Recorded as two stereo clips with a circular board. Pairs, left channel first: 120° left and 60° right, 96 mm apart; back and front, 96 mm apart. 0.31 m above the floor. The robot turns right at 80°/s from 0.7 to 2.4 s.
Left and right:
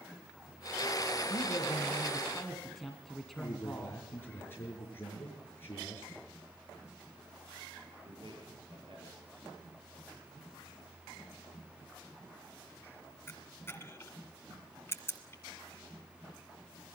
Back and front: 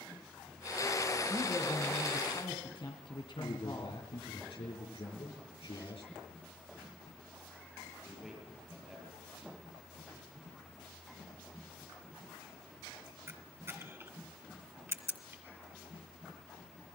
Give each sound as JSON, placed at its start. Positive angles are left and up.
{"t": 1.3, "sound": "a man speaking", "azimuth_deg": 120, "distance_m": 2.5}
{"t": 3.4, "sound": "a man speaking", "azimuth_deg": -175, "distance_m": 6.0}
{"t": 8.0, "sound": "a man speaking", "azimuth_deg": -85, "distance_m": 8.0}
{"t": 13.3, "sound": "a camera shutter", "azimuth_deg": 60, "distance_m": 1.9}